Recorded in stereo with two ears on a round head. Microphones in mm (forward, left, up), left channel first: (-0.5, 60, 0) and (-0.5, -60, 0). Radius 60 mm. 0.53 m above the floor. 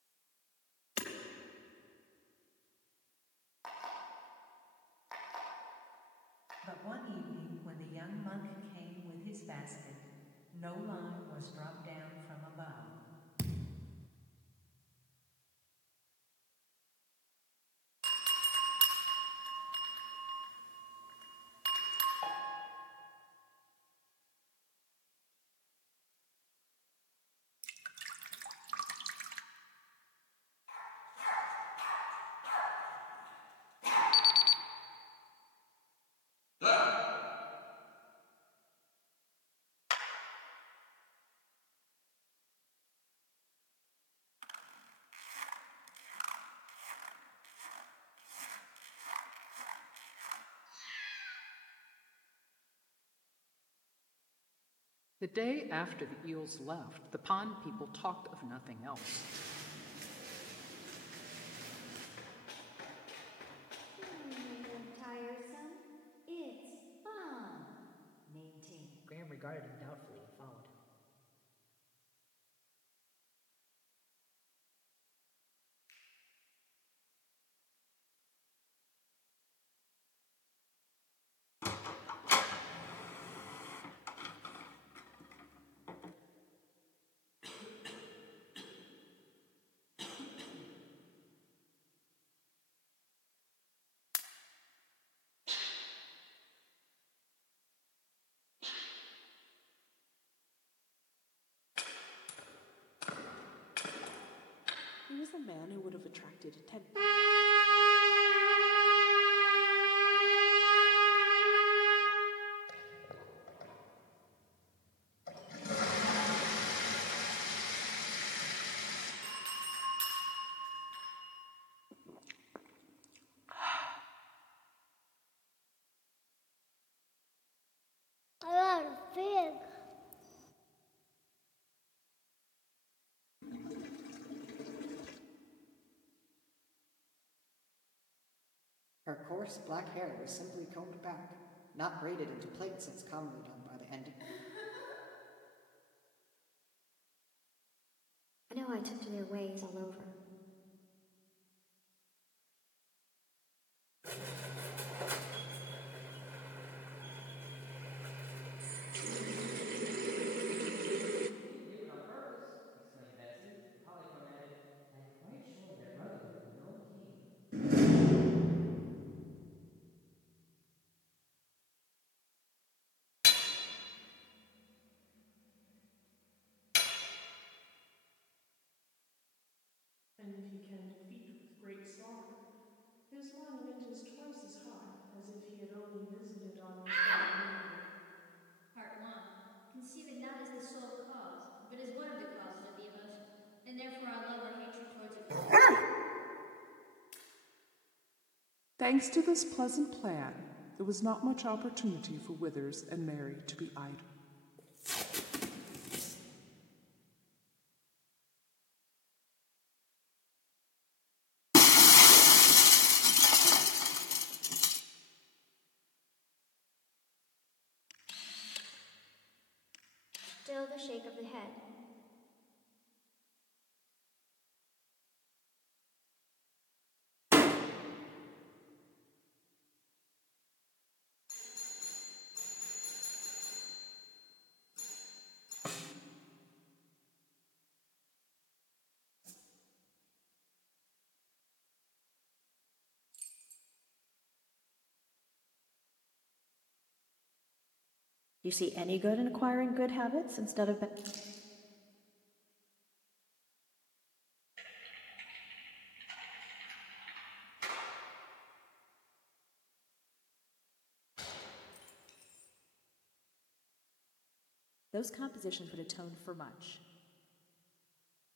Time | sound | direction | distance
1.0 | hammering | 55° left (ahead or behind) | 2.5 m
3.6 | an alarm clock | 5° right (ahead or behind) | 9 m
6.6 | a woman speaking | 20° right (ahead or behind) | 4 m
13.4 | a thud | 20° right (ahead or behind) | 0.6 m
18.0 | a doorbell | 40° right (ahead or behind) | 3.5 m
22.2 | a piano | 10° right (ahead or behind) | 3.5 m
27.6 | dripping | 70° right (ahead or behind) | 0.8 m
30.7 | a dog barking | 85° left | 6 m
34.1 | an alarm clock | 35° left (ahead or behind) | 0.6 m
36.6 | a shout | 55° left (ahead or behind) | 6 m
39.9 | a clap | 45° left (ahead or behind) | 2 m
44.4 | a zipper | 50° right (ahead or behind) | 1.0 m
50.7 | a cat meowing | 5° right (ahead or behind) | 3.5 m
55.2 | a woman speaking | 10° right (ahead or behind) | 0.9 m
59.0 | footsteps | 70° right (ahead or behind) | 5.5 m
62.2 | running footsteps | 80° left | 8 m
63.9 | a woman speaking | 15° right (ahead or behind) | 1.8 m
69.1 | a man speaking | 10° left (ahead or behind) | 1.6 m
75.9 | a finger snap | 20° left (ahead or behind) | 8.5 m
81.6 | a sliding door | 15° left (ahead or behind) | 0.8 m
87.4 | a cough | centre (ahead or behind) | 4.5 m
94.1 | a pop | 25° left (ahead or behind) | 0.8 m
95.5 | dishes clattering | 45° right (ahead or behind) | 9.5 m
101.8 | chopping | 70° left (ahead or behind) | 3.5 m
105.1 | a woman speaking | 30° left (ahead or behind) | 1.0 m
107.0 | a trumpet | 35° right (ahead or behind) | 2.5 m
112.7 | a toilet flushing | 75° left (ahead or behind) | 5.5 m
119.2 | a doorbell | 45° right (ahead or behind) | 8 m
121.9 | a pop | 15° right (ahead or behind) | 0.6 m
128.4 | a child speaking | centre (ahead or behind) | 0.7 m
133.4 | a splash | 80° left | 0.8 m
139.1 | a man speaking | 35° right (ahead or behind) | 1.4 m
144.2 | a giggle | 55° left (ahead or behind) | 5 m
148.5 | a woman speaking | 10° right (ahead or behind) | 1.8 m
154.0 | a squeak | 15° right (ahead or behind) | 1.0 m
158.6 | a running tap | 65° right (ahead or behind) | 1.0 m
161.4 | a man speaking | 25° right (ahead or behind) | 5 m
167.5 | a door slam | 70° right (ahead or behind) | 6 m
173.2 | hammering | 80° left | 2 m
180.2 | a woman speaking | 5° right (ahead or behind) | 10 m
186.9 | a shout | 50° right (ahead or behind) | 4.5 m
188.8 | a woman speaking | 55° right (ahead or behind) | 6 m
195.3 | a dog barking | 80° right | 0.8 m
197.1 | a pop | 55° left (ahead or behind) | 5.5 m
198.8 | a woman speaking | 25° right (ahead or behind) | 0.8 m
204.6 | tape being pulled | centre (ahead or behind) | 1.5 m
211.5 | breaking glass | 25° left (ahead or behind) | 0.5 m
217.9 | a camera shutter | 50° left (ahead or behind) | 2.5 m
220.4 | a woman speaking | 5° right (ahead or behind) | 2 m
227.3 | a door slam | 15° right (ahead or behind) | 0.7 m
231.3 | a doorbell | 30° left (ahead or behind) | 9 m
235.7 | a snare drum | centre (ahead or behind) | 1.1 m
239.2 | a whoosh | 70° right (ahead or behind) | 3 m
243.1 | keys jangling | 40° right (ahead or behind) | 2 m
248.4 | a woman speaking | 15° right (ahead or behind) | 0.7 m
251.0 | crumpling | 15° right (ahead or behind) | 4 m
254.6 | typing on a keyboard | 75° right (ahead or behind) | 5 m
261.2 | a gunshot | 30° left (ahead or behind) | 2 m
264.9 | a woman speaking | 25° left (ahead or behind) | 0.7 m